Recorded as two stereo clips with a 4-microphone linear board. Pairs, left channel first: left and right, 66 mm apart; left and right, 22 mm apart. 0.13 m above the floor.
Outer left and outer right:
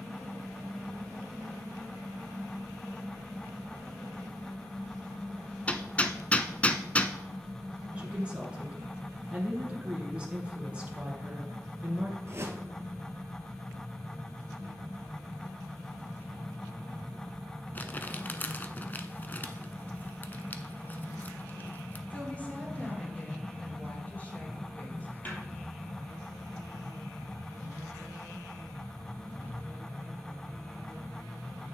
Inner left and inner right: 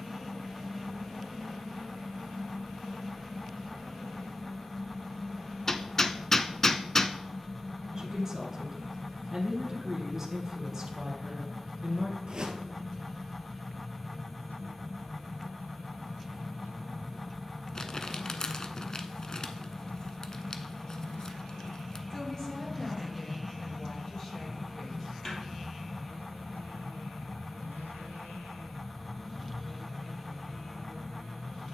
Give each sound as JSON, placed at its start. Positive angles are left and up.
{"t": 5.7, "sound": "hammering", "side_deg": 20, "distance_m": 0.5}
{"t": 8.0, "sound": "a woman speaking", "side_deg": -15, "distance_m": 1.5}
{"t": 12.3, "sound": "a whoosh", "side_deg": -40, "distance_m": 1.1}
{"t": 17.8, "sound": "crumpling", "side_deg": 30, "distance_m": 0.6}
{"t": 22.1, "sound": "a woman speaking", "side_deg": 25, "distance_m": 3.0}
{"t": 25.2, "sound": "a snare drum", "side_deg": 25, "distance_m": 1.9}